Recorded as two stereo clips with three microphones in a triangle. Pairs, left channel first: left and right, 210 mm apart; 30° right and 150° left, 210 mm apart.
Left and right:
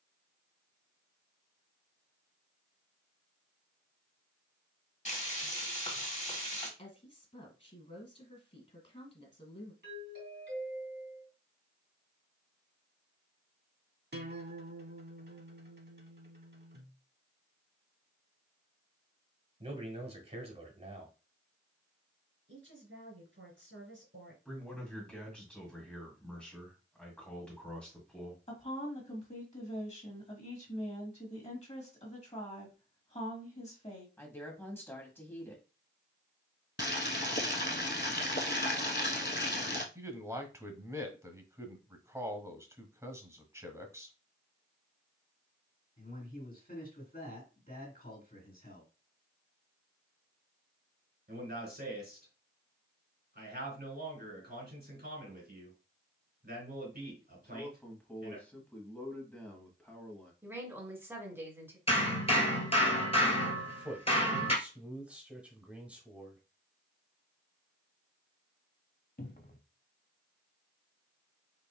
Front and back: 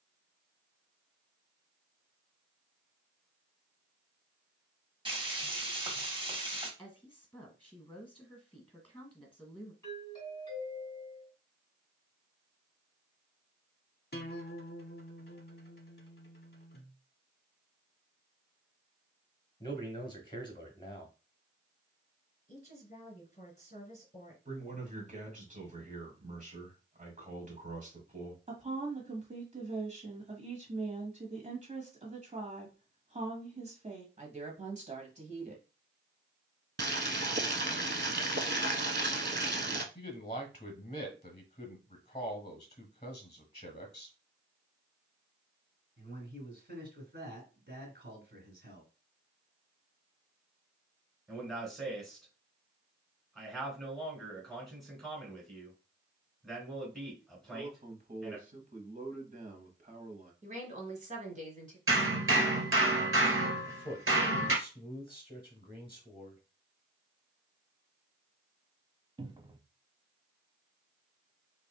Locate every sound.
5.0 s frying: 105° left, 1.6 m
6.8 s a woman speaking: 45° left, 1.3 m
9.8 s a doorbell: 95° right, 3 m
14.1 s a guitar: 60° right, 0.7 m
19.6 s a man speaking: 75° right, 1.5 m
22.5 s a woman speaking: 80° right, 2.5 m
24.4 s a man speaking: 170° left, 1.9 m
28.5 s a woman speaking: 120° left, 1.8 m
34.2 s a woman speaking: 160° left, 1.2 m
36.8 s boiling: 120° left, 0.7 m
40.0 s a man speaking: 35° right, 1.1 m
46.0 s a man speaking: 125° left, 2 m
51.3 s a man speaking: 120° right, 3 m
57.4 s a man speaking: 170° left, 1.2 m
60.4 s a woman speaking: 165° right, 1.7 m
61.9 s hammering: 150° left, 1.6 m
63.5 s a man speaking: 15° right, 1.0 m
69.2 s a cupboard door: 95° left, 0.6 m